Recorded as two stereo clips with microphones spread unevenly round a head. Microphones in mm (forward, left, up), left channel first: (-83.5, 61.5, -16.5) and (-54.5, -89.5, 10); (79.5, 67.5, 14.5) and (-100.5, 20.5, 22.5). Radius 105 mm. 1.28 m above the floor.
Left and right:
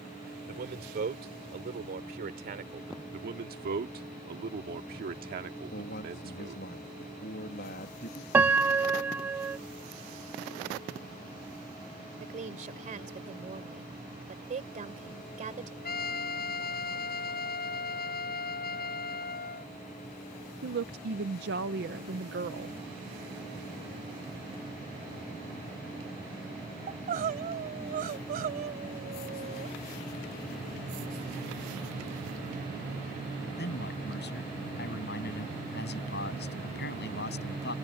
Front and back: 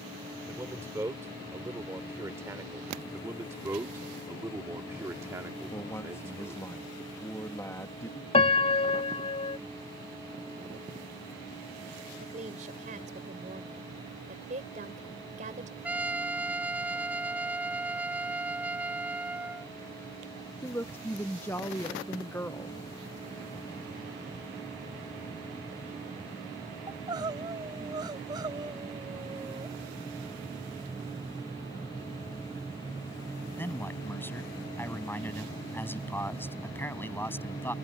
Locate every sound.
0.5 s a man speaking: 85° right
3.1 s a man speaking: 90° right
5.7 s a man speaking: 90° left
8.3 s a piano: 30° right
12.2 s a woman speaking: 110° right
15.8 s a trumpet: 115° left
20.6 s a woman speaking: 65° right
26.9 s crying: 95° right
33.5 s a man speaking: 95° left